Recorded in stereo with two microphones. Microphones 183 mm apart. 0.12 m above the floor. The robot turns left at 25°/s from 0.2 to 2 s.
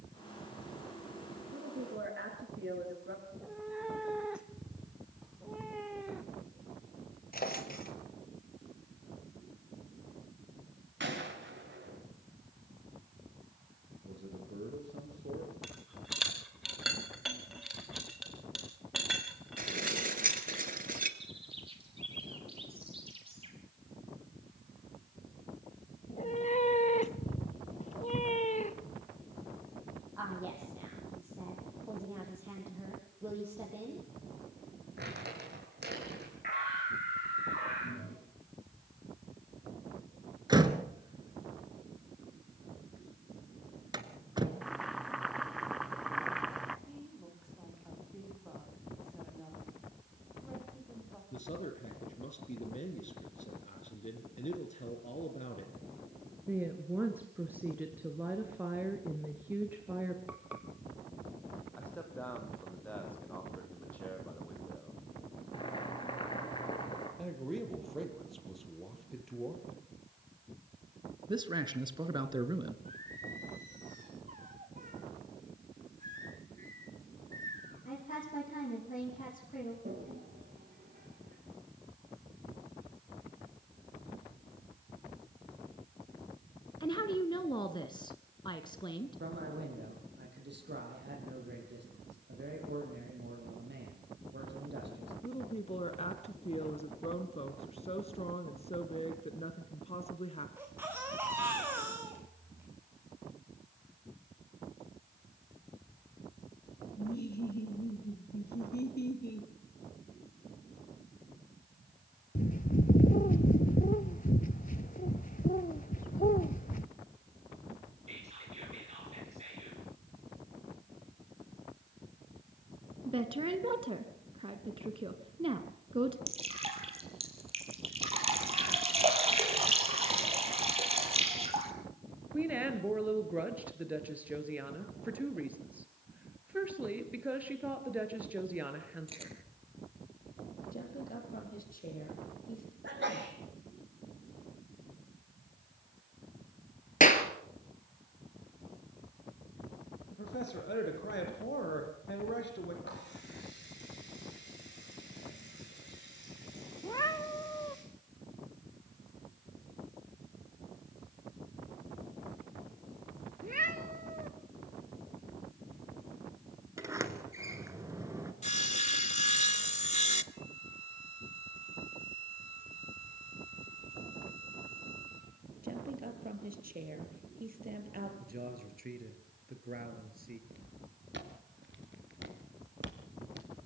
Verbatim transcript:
Some people are apt to feel an abrupt Was it a bird of some sort? Ah, yes, now, he said, holding out his hand to her. Will you step in? This other package must be the manuscript, said Oxenden, and it'll tell all about it. They at once proceeded to light a fire in the huge fireplace. I stepped down from the desk and offered him a chair by the window. An agreeable fragrance was wafted toward them. This rashness brought about their ruin. I've passed my time in playing cat's cradle. And how do you know all this? I exclaimed. From my window, I could descry at no great distance a very ordinary mortal of a man, working industriously. Little people are apt to feel as if grown folks are so strong and so big that nothing can possibly happen. Better and better, cried Petruchio. Now, go to... Queen Anne bore a little grudge to the Duchess Josiana for two reasons. Firstly, because she thought the Duchess Josiana handsome. Jumping up from his chair, he... The professor uttered a cry of horror and rushed away. Jumping up from his chair, he stamped out. The jaws retreated. The growling ceased.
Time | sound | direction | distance
1.5 | a woman speaking | 75° right (ahead or behind) | 10 m
3.3 | a cat meowing | 5° right (ahead or behind) | 1.6 m
7.3 | a drawer | 55° left (ahead or behind) | 1.9 m
11.0 | a gunshot | 90° right | 7 m
14.0 | a man speaking | 75° right (ahead or behind) | 5.5 m
15.6 | a rattle | centre (ahead or behind) | 4 m
19.6 | dishes clattering | 50° right (ahead or behind) | 1.4 m
21.2 | a bird | 30° right (ahead or behind) | 2.5 m
26.0 | a cat meowing | 40° left (ahead or behind) | 1.1 m
30.2 | a woman speaking | 10° right (ahead or behind) | 5.5 m
35.0 | crumpling | 65° right (ahead or behind) | 7 m
36.4 | a scream | 50° left (ahead or behind) | 7 m
40.5 | a door slam | 25° right (ahead or behind) | 1.6 m
44.6 | boiling | centre (ahead or behind) | 0.6 m
46.9 | a woman speaking | 5° right (ahead or behind) | 9 m
51.3 | a man speaking | 40° left (ahead or behind) | 2 m
56.5 | a woman speaking | 10° right (ahead or behind) | 1.7 m
60.3 | frying | 10° right (ahead or behind) | 1.7 m
61.8 | a man speaking | 10° left (ahead or behind) | 4 m
65.5 | boiling | 25° left (ahead or behind) | 2 m
67.2 | a man speaking | centre (ahead or behind) | 3 m
71.3 | a man speaking | 25° right (ahead or behind) | 1.9 m
72.8 | singing | 45° right (ahead or behind) | 3 m
77.8 | a woman speaking | 45° left (ahead or behind) | 6.5 m
79.8 | a toilet flushing | 55° right (ahead or behind) | 9 m
86.8 | a woman speaking | 25° left (ahead or behind) | 1.2 m
89.2 | a man speaking | 70° right (ahead or behind) | 5.5 m
95.2 | a woman speaking | 35° left (ahead or behind) | 1.4 m
100.6 | a baby crying | 10° right (ahead or behind) | 5 m
107.0 | laughter | 60° left (ahead or behind) | 3 m
112.3 | a bird | 45° left (ahead or behind) | 0.6 m
118.1 | whispering | 35° right (ahead or behind) | 2.5 m
123.0 | a woman speaking | 30° right (ahead or behind) | 1.4 m
126.3 | dripping | 35° right (ahead or behind) | 3 m
132.3 | a woman speaking | 10° right (ahead or behind) | 2.5 m
139.1 | chewing | 30° right (ahead or behind) | 2.5 m
140.7 | a woman speaking | 50° left (ahead or behind) | 5 m
142.8 | a sneeze | 75° right (ahead or behind) | 5.5 m
147.0 | a clap | 45° left (ahead or behind) | 2.0 m
150.1 | a man speaking | 70° left (ahead or behind) | 4 m
152.8 | a running tap | 75° left (ahead or behind) | 6 m
156.8 | a cat meowing | 20° left (ahead or behind) | 1.0 m
163.4 | a cat meowing | 50° right (ahead or behind) | 1.0 m
166.8 | a sliding door | 15° right (ahead or behind) | 1.6 m
168.4 | sawing | 40° left (ahead or behind) | 0.6 m
170.3 | a violin | 30° right (ahead or behind) | 3.5 m
175.6 | a woman speaking | 50° right (ahead or behind) | 3 m
178.2 | a man speaking | 55° right (ahead or behind) | 2.5 m
180.5 | footsteps | 70° right (ahead or behind) | 3.5 m